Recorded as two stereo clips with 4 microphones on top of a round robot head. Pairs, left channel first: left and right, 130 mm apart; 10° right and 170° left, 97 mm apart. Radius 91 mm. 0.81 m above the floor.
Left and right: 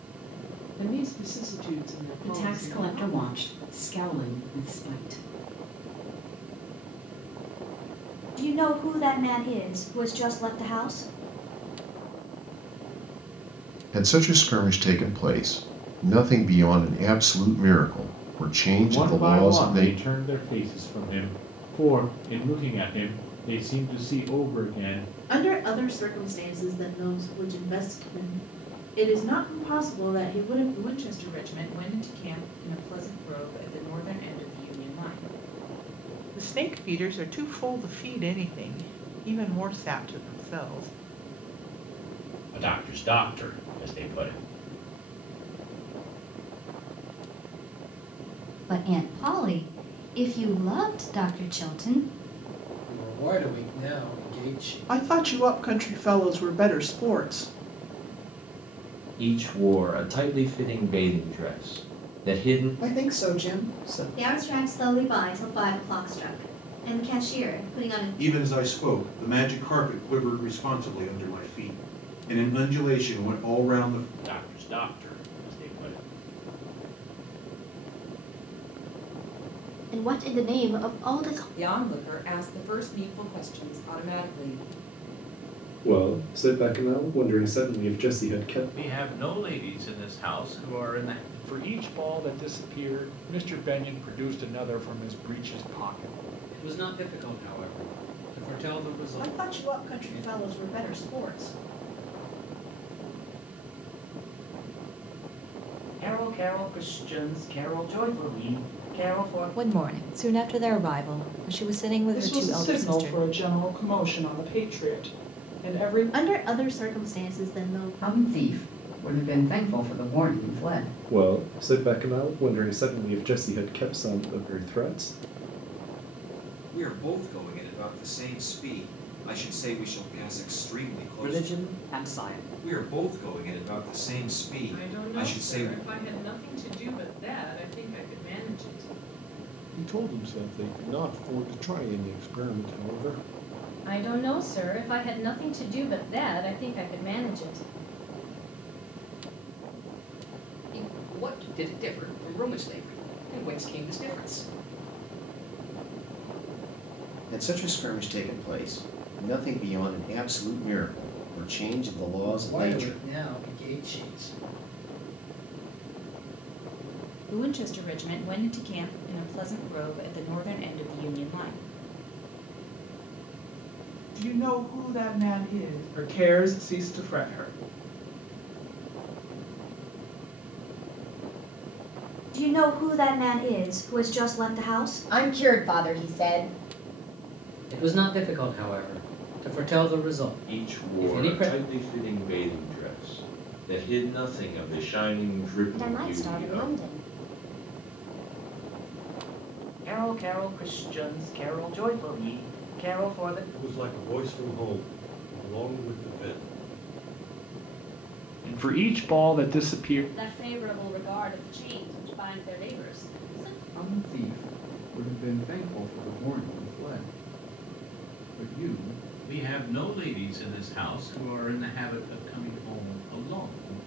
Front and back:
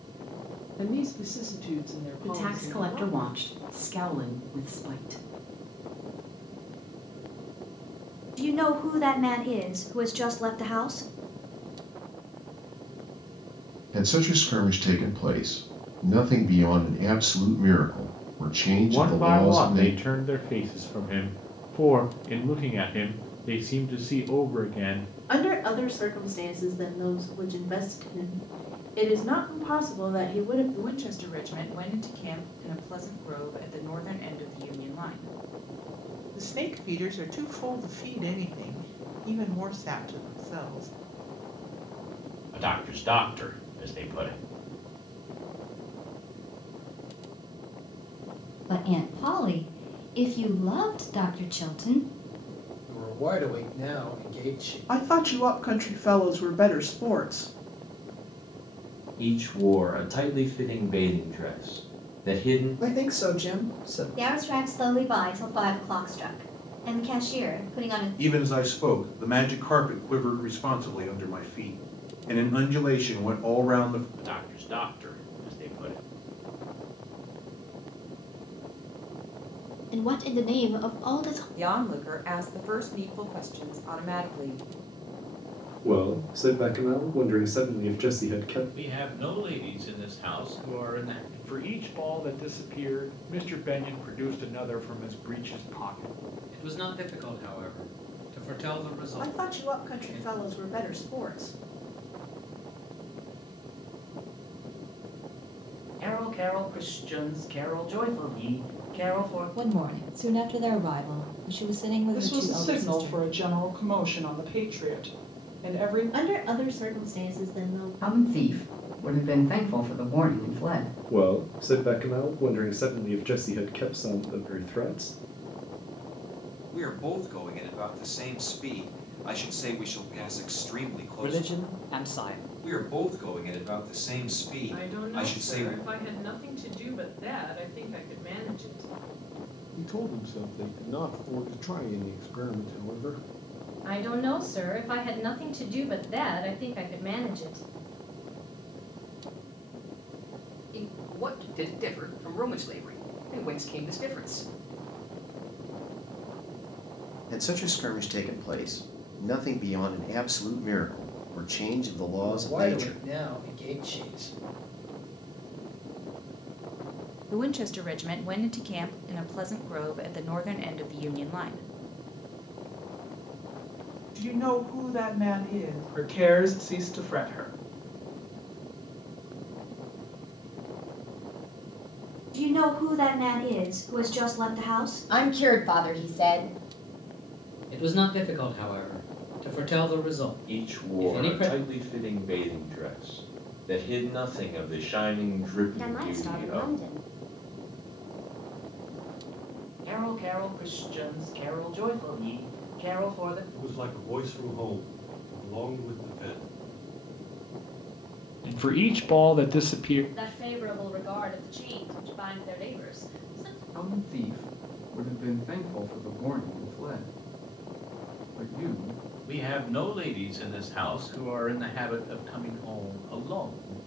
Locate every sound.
0.8 s a woman speaking: 35° left, 0.6 m; by 3.2 s 75° left, 2.5 m
2.2 s a woman speaking: 100° left, 1.4 m
8.4 s a woman speaking: 85° left, 1.1 m
13.9 s a man speaking: 155° right, 0.8 m
18.9 s a man speaking: 60° left, 0.7 m
25.3 s a woman speaking: 65° left, 1.8 m
30.7 s a woman speaking: 50° left, 1.4 m
36.4 s a woman speaking: 165° right, 0.6 m
42.5 s a man speaking: 95° left, 2.5 m
48.7 s a woman speaking: 5° right, 1.0 m
52.9 s a man speaking: 45° left, 1.9 m
54.9 s a woman speaking: 5° right, 0.8 m
59.2 s a man speaking: 50° right, 1.2 m
62.8 s a woman speaking: 50° left, 2.5 m
64.2 s a woman speaking: 115° left, 1.7 m
68.2 s a man speaking: 60° left, 1.5 m
74.2 s a man speaking: 95° left, 1.6 m
79.9 s a woman speaking: 10° right, 0.7 m
81.6 s a woman speaking: 105° left, 1.2 m
85.8 s a man speaking: 115° left, 1.5 m
88.7 s a man speaking: 165° left, 1.3 m
91.3 s a man speaking: 65° right, 0.7 m
96.5 s a man speaking: 75° left, 1.9 m
99.2 s a woman speaking: 50° left, 1.4 m
106.0 s a man speaking: 80° left, 1.6 m
109.5 s a woman speaking: 175° right, 0.6 m
112.1 s a woman speaking: 135° left, 1.4 m
116.1 s a woman speaking: 175° left, 1.2 m
118.0 s a man speaking: 55° left, 1.9 m
121.1 s a man speaking: 75° right, 0.7 m
126.7 s a man speaking: 75° left, 1.6 m
131.2 s a man speaking: 20° left, 0.7 m
132.6 s a man speaking: 70° left, 2.5 m
134.7 s a woman speaking: 95° left, 2 m
139.8 s a man speaking: 60° right, 0.5 m
143.8 s a woman speaking: 95° left, 1.2 m
150.7 s a man speaking: 55° left, 1.4 m
157.3 s a man speaking: 45° left, 0.8 m
162.2 s a man speaking: 85° left, 2.5 m
167.3 s a woman speaking: 85° left, 0.8 m
174.2 s a woman speaking: 85° left, 2.5 m
175.9 s a woman speaking: 85° left, 1.9 m
182.3 s a woman speaking: 155° left, 1.2 m
185.1 s a woman speaking: 30° left, 1.3 m
187.7 s a man speaking: 25° right, 0.8 m
190.5 s a man speaking: 95° left, 2 m
195.7 s a woman speaking: 80° right, 0.8 m
199.8 s a man speaking: 165° left, 1.3 m
203.5 s a man speaking: 50° left, 2 m
208.4 s a man speaking: 10° left, 0.6 m
210.1 s a woman speaking: 80° left, 1.6 m
213.7 s a man speaking: 85° left, 1.9 m
219.3 s a man speaking: 75° left, 1.8 m